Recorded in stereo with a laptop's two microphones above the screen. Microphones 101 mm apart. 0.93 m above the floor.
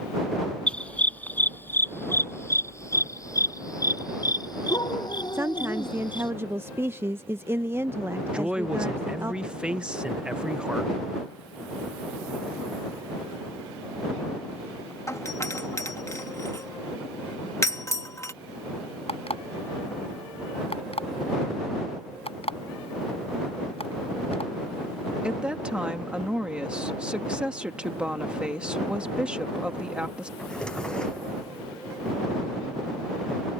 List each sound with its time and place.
0.7 s a dog barking: 10° left (ahead or behind); by 6.3 s 45° left (ahead or behind)
5.3 s a woman speaking: 20° right (ahead or behind)
8.3 s a man speaking: 10° right (ahead or behind)
15.1 s a doorbell: 30° left (ahead or behind)
19.1 s an alarm clock: 70° left (ahead or behind)
25.2 s a woman speaking: 10° right (ahead or behind)
30.4 s a drawer: 10° left (ahead or behind)